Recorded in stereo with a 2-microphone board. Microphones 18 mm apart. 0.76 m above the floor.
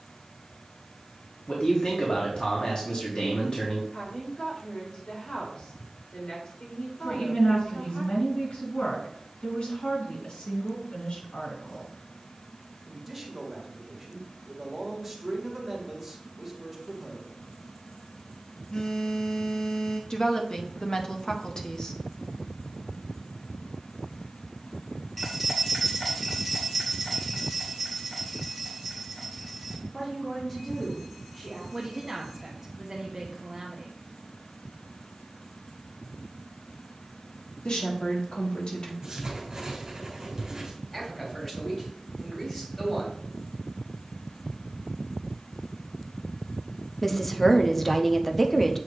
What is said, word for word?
What do you think about it, Tom? Asked Mister Damon, turning. Having got her into the house, the next thing he For thought of even was after how these many happy. weeks of work, there was hardly a single finished article. The additional ratification, with a long string of amendments, was first proposed. Developing the mental faculties. What are you going to do? She asked. What he did not expect was any big calamity. The shepherd comforted her. Africa furnished the wheat, and Greece the wine. Missus Hurd is dining at the vicarage.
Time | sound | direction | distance
1.5 | a man speaking | 55° left (ahead or behind) | 1.4 m
3.9 | a woman speaking | 60° left (ahead or behind) | 2.5 m
7.0 | a woman speaking | 75° left (ahead or behind) | 3.5 m
12.9 | a man speaking | 5° right (ahead or behind) | 1.9 m
18.7 | a phone buzzing | 50° left (ahead or behind) | 1.0 m
20.1 | a woman speaking | 40° left (ahead or behind) | 0.9 m
25.2 | keys jangling | centre (ahead or behind) | 2.0 m
29.9 | a woman speaking | 10° left (ahead or behind) | 1.9 m
31.7 | a woman speaking | 25° right (ahead or behind) | 0.8 m
37.6 | a woman speaking | 60° left (ahead or behind) | 1.7 m
39.0 | writing | 35° right (ahead or behind) | 2 m
40.9 | a man speaking | 15° left (ahead or behind) | 3.5 m
47.0 | a woman speaking | 10° left (ahead or behind) | 0.6 m